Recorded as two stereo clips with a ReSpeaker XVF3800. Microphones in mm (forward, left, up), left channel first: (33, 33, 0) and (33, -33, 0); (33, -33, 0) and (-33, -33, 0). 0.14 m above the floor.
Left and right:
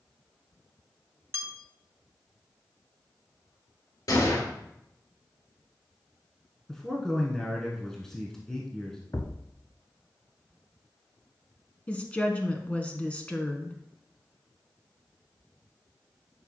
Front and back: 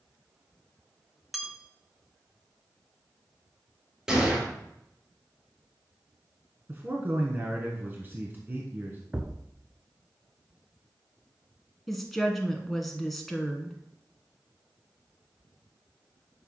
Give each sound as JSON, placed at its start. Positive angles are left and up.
{"t": 1.3, "sound": "a bell", "azimuth_deg": -90, "distance_m": 0.7}
{"t": 4.1, "sound": "a gunshot", "azimuth_deg": 100, "distance_m": 2.5}
{"t": 6.7, "sound": "a man speaking", "azimuth_deg": 170, "distance_m": 1.2}
{"t": 9.1, "sound": "a thud", "azimuth_deg": 115, "distance_m": 0.6}
{"t": 11.9, "sound": "a woman speaking", "azimuth_deg": 85, "distance_m": 1.1}